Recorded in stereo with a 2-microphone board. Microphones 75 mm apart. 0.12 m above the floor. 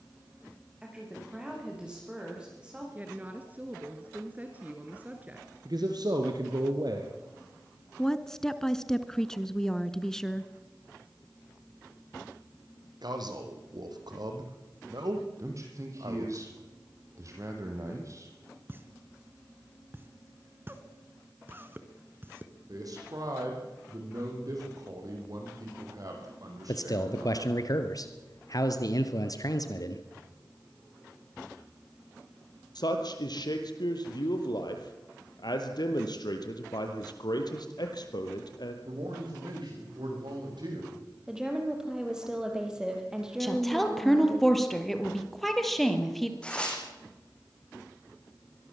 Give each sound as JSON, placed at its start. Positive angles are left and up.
{"t": 0.8, "sound": "a woman speaking", "side_deg": -15, "distance_m": 9.5}
{"t": 3.0, "sound": "a woman speaking", "side_deg": -20, "distance_m": 2.0}
{"t": 5.7, "sound": "a man speaking", "side_deg": -65, "distance_m": 3.0}
{"t": 8.0, "sound": "a woman speaking", "side_deg": 10, "distance_m": 1.1}
{"t": 13.0, "sound": "a man speaking", "side_deg": -65, "distance_m": 4.5}
{"t": 15.4, "sound": "a man speaking", "side_deg": -45, "distance_m": 4.5}
{"t": 18.7, "sound": "a pop", "side_deg": -30, "distance_m": 1.9}
{"t": 22.7, "sound": "a man speaking", "side_deg": -50, "distance_m": 7.0}
{"t": 26.7, "sound": "a man speaking", "side_deg": 55, "distance_m": 2.5}
{"t": 32.8, "sound": "a man speaking", "side_deg": 65, "distance_m": 3.0}
{"t": 38.9, "sound": "a man speaking", "side_deg": -75, "distance_m": 9.5}
{"t": 41.3, "sound": "a woman speaking", "side_deg": -10, "distance_m": 5.0}
{"t": 43.4, "sound": "a woman speaking", "side_deg": 0, "distance_m": 3.0}
{"t": 46.4, "sound": "tearing paper", "side_deg": 10, "distance_m": 4.5}